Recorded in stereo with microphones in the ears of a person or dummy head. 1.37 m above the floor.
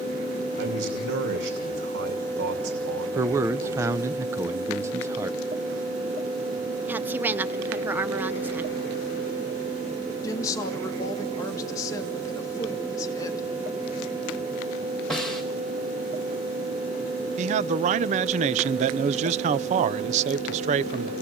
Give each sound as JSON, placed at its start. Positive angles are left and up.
{"t": 0.6, "sound": "a man speaking", "side_deg": -70, "distance_m": 2.5}
{"t": 3.1, "sound": "a man speaking", "side_deg": -15, "distance_m": 0.8}
{"t": 6.9, "sound": "a woman speaking", "side_deg": -10, "distance_m": 0.8}
{"t": 10.2, "sound": "a woman speaking", "side_deg": 20, "distance_m": 2.0}
{"t": 15.1, "sound": "a snare drum", "side_deg": 5, "distance_m": 1.7}
{"t": 17.4, "sound": "a man speaking", "side_deg": -40, "distance_m": 0.6}